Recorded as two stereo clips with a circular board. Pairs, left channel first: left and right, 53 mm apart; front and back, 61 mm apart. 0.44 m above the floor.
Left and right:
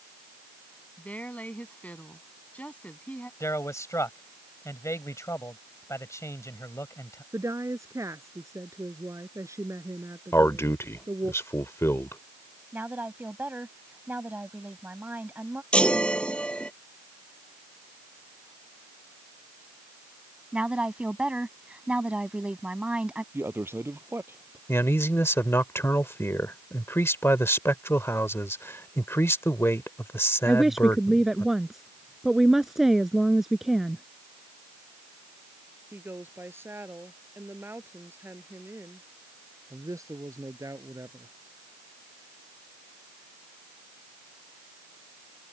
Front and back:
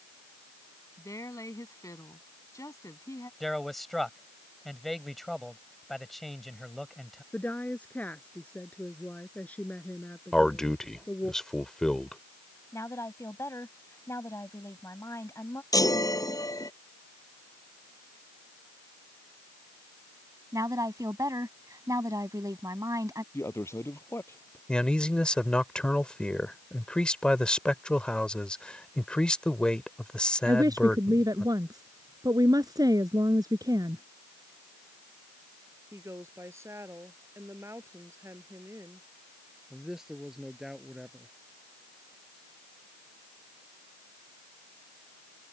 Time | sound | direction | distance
1.0 | a woman speaking | 30° left | ?
3.4 | a man speaking | 90° left | ?
7.3 | a woman speaking | 65° right | ?
10.3 | a man speaking | 80° left | ?
12.7 | a woman speaking | 35° right | ?
15.7 | a chime | 20° left | ?
20.5 | a woman speaking | 155° right | ?
23.3 | a man speaking | 45° right | ?
24.7 | a man speaking | 70° left | ?
30.5 | a woman speaking | 175° right | ?
35.9 | a woman speaking | 135° right | ?
39.7 | a man speaking | 95° right | ?